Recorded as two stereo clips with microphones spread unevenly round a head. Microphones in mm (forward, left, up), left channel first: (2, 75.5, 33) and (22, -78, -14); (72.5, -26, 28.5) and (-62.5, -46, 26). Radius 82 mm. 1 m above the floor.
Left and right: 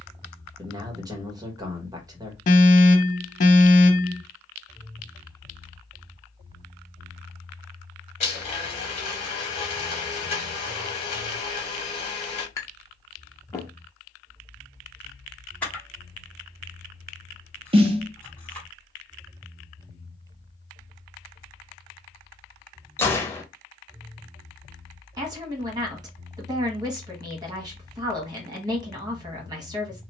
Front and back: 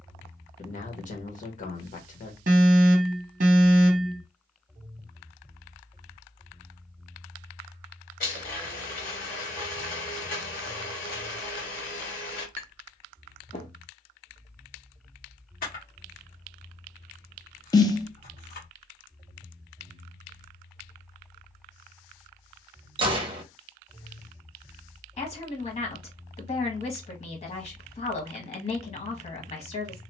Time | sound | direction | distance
0.6 | a man speaking | 20° right | 1.1 m
2.5 | an alarm | 145° left | 0.7 m
8.2 | a blender | 45° left | 1.2 m
12.6 | tapping | 50° left | 0.8 m
15.6 | a camera shutter | 10° left | 1.6 m
17.7 | a snare drum | 50° right | 0.6 m
23.0 | a gunshot | 170° right | 0.7 m
25.2 | a woman speaking | 25° right | 1.5 m